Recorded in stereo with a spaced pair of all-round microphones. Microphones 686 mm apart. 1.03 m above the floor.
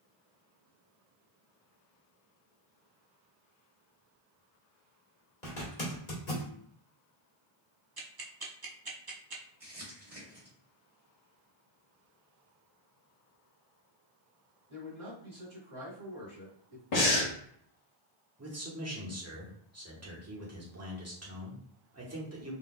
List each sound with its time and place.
5.4 s a zipper: 80° left, 1.6 m
8.0 s ticking: 35° right (ahead or behind), 0.6 m
9.6 s crumpling: 55° right (ahead or behind), 1.7 m
14.7 s a man speaking: 45° right (ahead or behind), 1.9 m
16.9 s breathing: 65° left (ahead or behind), 0.9 m
18.4 s a man speaking: 20° right (ahead or behind), 1.1 m